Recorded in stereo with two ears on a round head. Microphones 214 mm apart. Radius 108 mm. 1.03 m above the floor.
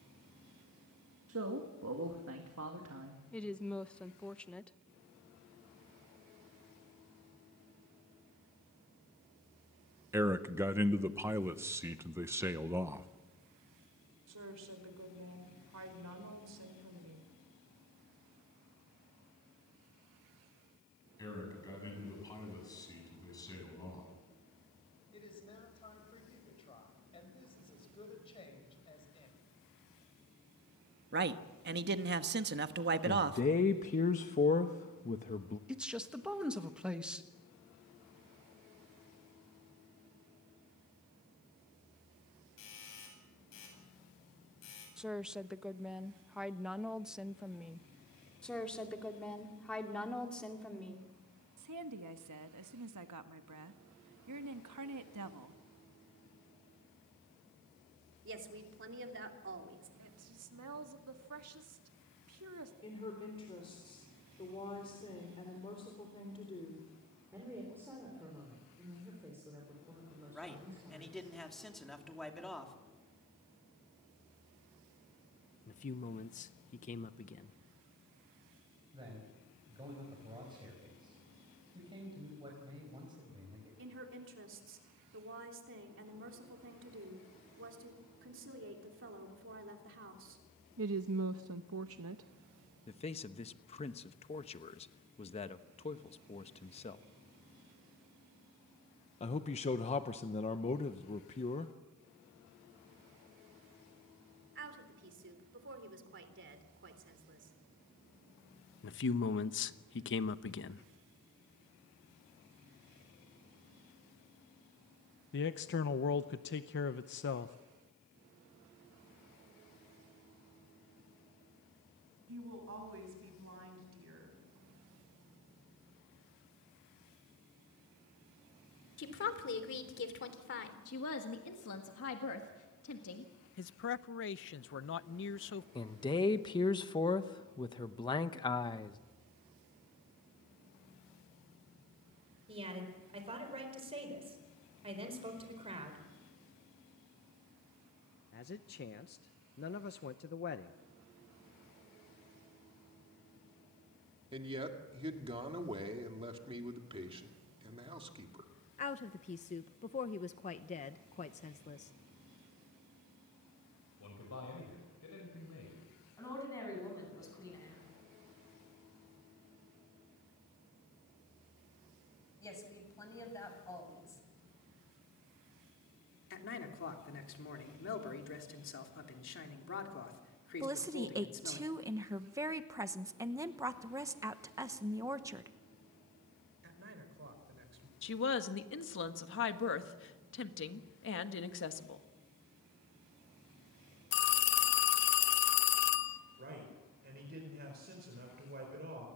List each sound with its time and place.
1.3 s a man speaking: 60° right (ahead or behind), 2 m
3.3 s a woman speaking: 5° left (ahead or behind), 0.8 m
10.1 s a man speaking: 10° right (ahead or behind), 0.9 m
14.3 s a woman speaking: 70° right (ahead or behind), 4.5 m
21.2 s a man speaking: 15° left (ahead or behind), 7.5 m
25.1 s a woman speaking: 25° left (ahead or behind), 4.5 m
31.1 s a man speaking: 45° right (ahead or behind), 1.1 m
33.0 s a man speaking: 35° left (ahead or behind), 1.0 m
35.7 s a man speaking: 5° right (ahead or behind), 1.4 m
42.6 s a doorbell: 65° left (ahead or behind), 9.5 m
45.0 s a woman speaking: 5° right (ahead or behind), 0.9 m
48.4 s a woman speaking: 5° left (ahead or behind), 2 m
51.6 s a woman speaking: 85° right, 1.2 m
58.2 s a woman speaking: 55° right (ahead or behind), 3 m
60.0 s a woman speaking: 70° right (ahead or behind), 2.5 m
62.8 s a woman speaking: 25° left (ahead or behind), 4 m
67.3 s a woman speaking: 10° right (ahead or behind), 4.5 m
70.3 s a man speaking: centre (ahead or behind), 3 m
75.7 s a man speaking: 35° left (ahead or behind), 0.7 m
78.9 s a man speaking: 20° right (ahead or behind), 5 m
83.8 s a woman speaking: 55° right (ahead or behind), 3.5 m
90.8 s a woman speaking: 60° right (ahead or behind), 0.7 m
92.9 s a man speaking: 25° left (ahead or behind), 0.9 m
99.2 s a man speaking: 25° left (ahead or behind), 0.9 m
104.5 s a woman speaking: 55° right (ahead or behind), 3 m
108.8 s a man speaking: 55° left (ahead or behind), 1.0 m
115.3 s a man speaking: 50° left (ahead or behind), 0.7 m
122.3 s a woman speaking: 65° right (ahead or behind), 7.5 m
129.0 s a woman speaking: 50° left (ahead or behind), 3 m
130.8 s a woman speaking: 65° left (ahead or behind), 1.8 m
133.6 s a man speaking: 55° left (ahead or behind), 0.6 m
135.8 s a man speaking: 20° left (ahead or behind), 0.9 m
142.5 s a woman speaking: 25° right (ahead or behind), 4.5 m
148.3 s a man speaking: 45° left (ahead or behind), 0.7 m
154.3 s a man speaking: 20° right (ahead or behind), 2 m
158.8 s a woman speaking: 30° left (ahead or behind), 0.6 m
164.0 s a man speaking: 70° left (ahead or behind), 5 m
166.2 s a woman speaking: 15° left (ahead or behind), 9.5 m
172.4 s a woman speaking: 15° left (ahead or behind), 6.5 m
176.3 s a man speaking: 55° left (ahead or behind), 3.5 m
180.6 s a woman speaking: 15° right (ahead or behind), 1.0 m
186.6 s a man speaking: 50° right (ahead or behind), 4 m
188.0 s a woman speaking: 55° left (ahead or behind), 1.5 m
194.1 s a phone ringing: 70° left (ahead or behind), 1.3 m
196.4 s a man speaking: 45° right (ahead or behind), 4.5 m